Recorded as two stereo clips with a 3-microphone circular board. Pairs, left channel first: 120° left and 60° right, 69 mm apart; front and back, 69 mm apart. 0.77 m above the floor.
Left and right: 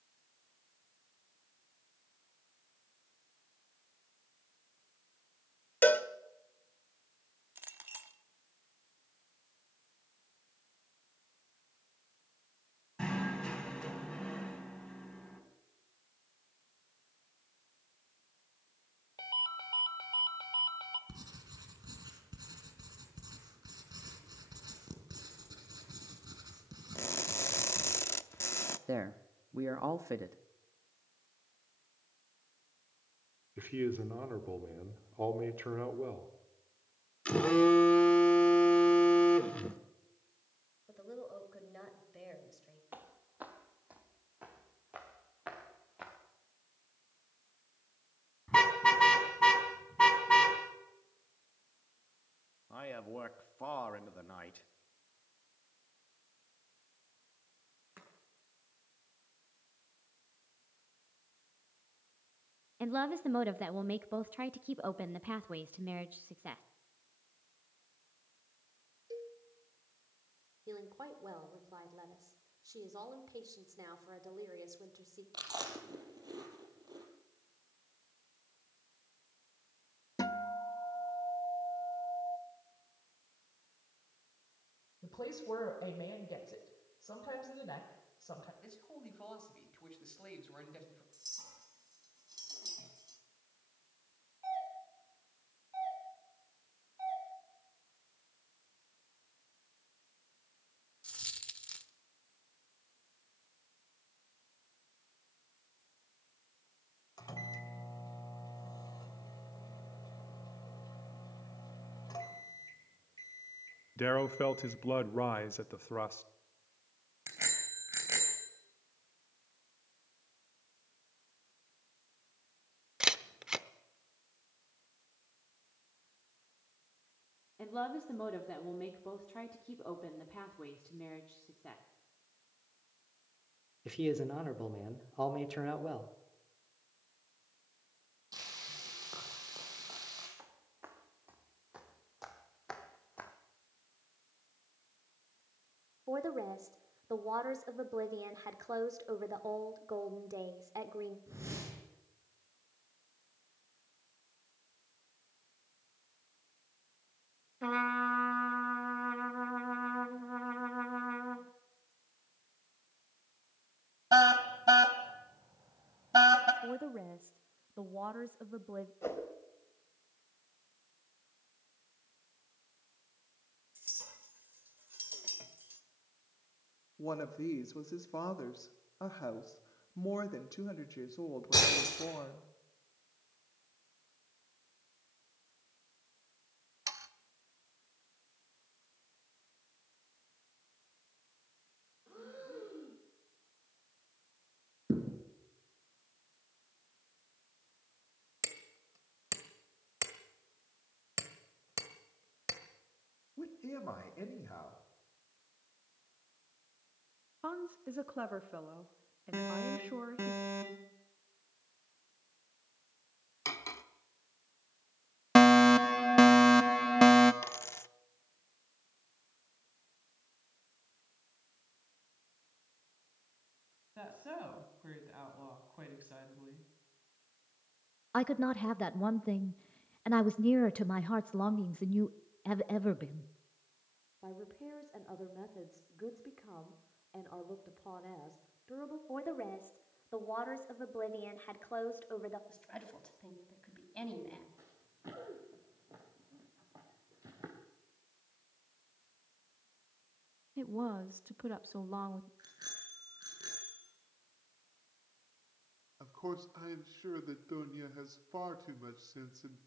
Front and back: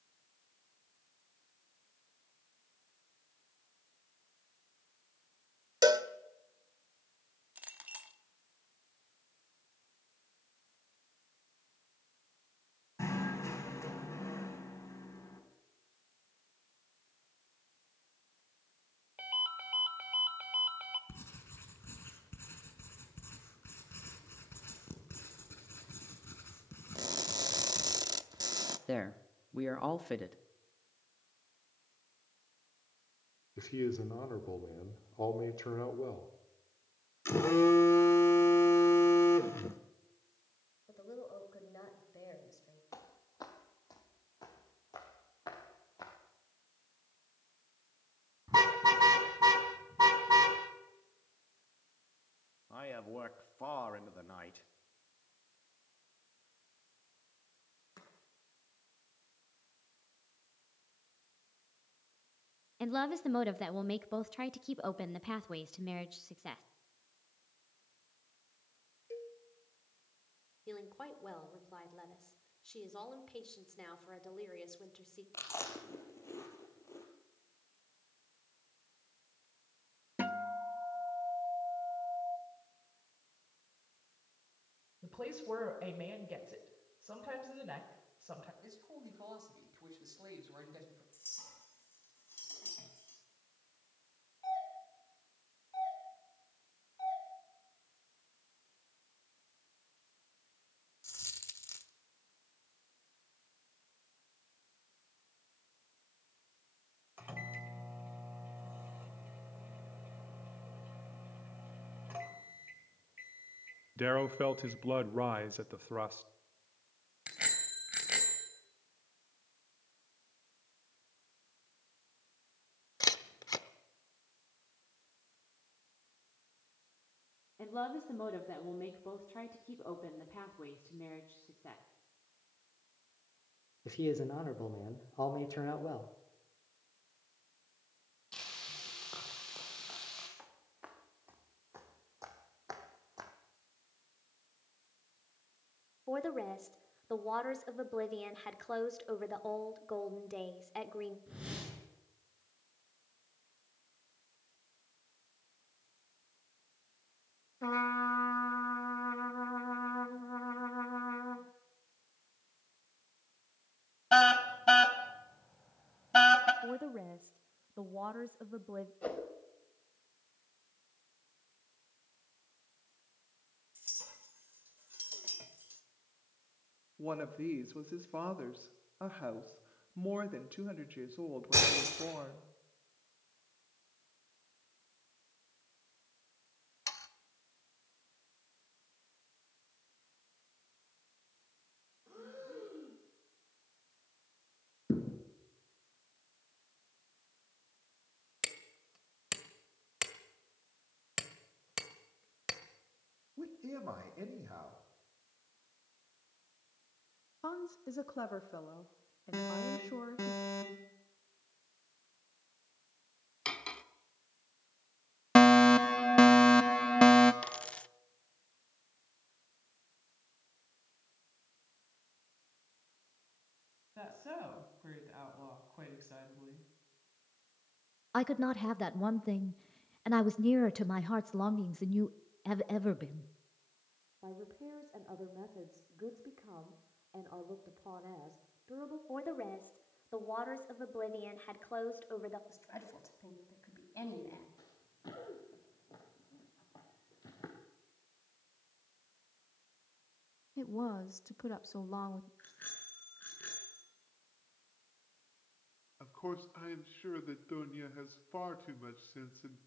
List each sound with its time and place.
5.8 s a cowbell: straight behind, 1.0 m
7.5 s a clink: 115° right, 1.1 m
13.0 s knocking: 40° left, 4.5 m
19.2 s a ringtone: 115° left, 2 m
21.1 s writing: 55° right, 3.5 m
26.9 s crushing: 170° left, 0.7 m
28.9 s a man speaking: 85° right, 0.9 m
33.6 s a man speaking: 5° right, 2.5 m
37.2 s a phone buzzing: 50° left, 1.3 m
40.9 s a woman speaking: 25° left, 4.5 m
42.9 s footsteps: 5° right, 1.2 m; by 46.1 s 15° left, 5 m
48.5 s a car horn: 165° right, 4 m
52.7 s a man speaking: 55° left, 1.2 m
58.0 s chopping: straight ahead, 6 m
62.8 s a woman speaking: 100° right, 0.6 m
69.1 s a cowbell: 45° right, 2.5 m
70.7 s a woman speaking: 80° right, 2.5 m
75.3 s chewing: 45° right, 4 m
80.2 s a guitar: 125° left, 0.8 m
85.0 s a woman speaking: 120° left, 5 m
88.6 s a man speaking: 165° right, 5 m
91.1 s a clink: 55° right, 5 m
94.4 s a doorbell: 25° right, 9.5 m
101.0 s a dropped coin: 45° left, 1.1 m
107.2 s a microwave: 120° left, 3 m
114.0 s a man speaking: 140° left, 0.7 m
117.3 s a bicycle bell: 105° right, 3.5 m
123.0 s a camera shutter: 20° left, 0.7 m
127.6 s a woman speaking: 45° left, 2 m
133.8 s a man speaking: 25° left, 1.6 m
138.3 s frying: 80° right, 6.5 m
140.4 s footsteps: 105° right, 2.5 m; by 143.3 s straight behind, 2 m
146.1 s a woman speaking: 85° right, 1.8 m
151.3 s a whoosh: 105° right, 8 m
157.6 s a trumpet: 10° left, 1.7 m
164.1 s a car horn: 80° right, 2 m
166.6 s a woman speaking: 115° right, 0.7 m
169.0 s a whoosh: 70° left, 3.5 m
173.8 s a clink: 120° right, 1.5 m
177.0 s a woman speaking: 120° left, 1.4 m
181.5 s breaking glass: 140° left, 8.5 m
186.9 s sawing: 30° right, 0.9 m
192.1 s breathing: 130° right, 6 m
194.9 s a thud: 35° right, 4 m
198.4 s hammering: 100° right, 1.6 m
203.4 s a man speaking: 155° left, 2.5 m
207.4 s a woman speaking: 5° left, 1.1 m
209.3 s an alarm: 20° right, 2 m
213.4 s cutlery clinking: 75° left, 1.1 m
215.3 s a fire alarm: 45° left, 1.3 m
217.4 s a dropped coin: 70° left, 0.5 m
224.0 s a woman speaking: 125° right, 4.5 m
228.1 s a woman speaking: 75° left, 0.5 m
234.2 s a woman speaking: 150° right, 1.7 m
239.1 s a woman speaking: 60° left, 2 m
242.5 s a woman speaking: 45° left, 5 m
244.6 s running footsteps: 15° right, 5.5 m; by 247.7 s 25° right, 4 m
250.6 s a woman speaking: 15° right, 0.8 m
252.4 s a bicycle bell: 60° right, 7.5 m
256.0 s a man speaking: 60° right, 1.4 m